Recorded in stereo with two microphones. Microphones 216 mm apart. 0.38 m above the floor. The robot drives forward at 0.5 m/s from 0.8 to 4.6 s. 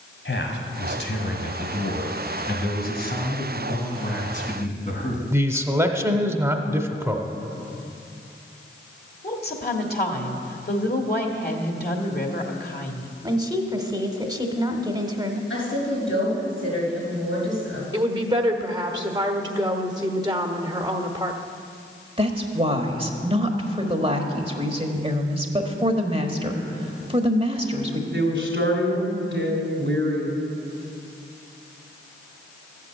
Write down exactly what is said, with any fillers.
cat was tearing at the door, and there was a sound of long rats beneath the hearth. The selection is not difficult. Once upon a time, the little white hen lived on the river Achaia. When she perceived that she could not get into her, a silver dome considered it more discerned. It would be better, perhaps, if I were to go and see Madame in her own apartment. That's wise, not for the lackeys, resumed Aramis, but for the master. For the master's. They were startled, dead, weary.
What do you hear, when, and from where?
0.2 s a man speaking: 60° left (ahead or behind), 2 m; by 5.2 s 35° left (ahead or behind), 3 m
5.3 s a man speaking: 10° right (ahead or behind), 0.9 m
9.2 s a woman speaking: 50° left (ahead or behind), 1.6 m
13.2 s a woman speaking: 20° right (ahead or behind), 1.1 m
15.5 s a woman speaking: 65° left (ahead or behind), 6.5 m
17.9 s a woman speaking: 20° right (ahead or behind), 1.2 m
22.2 s a woman speaking: 25° right (ahead or behind), 1.4 m
28.1 s a woman speaking: 55° right (ahead or behind), 3 m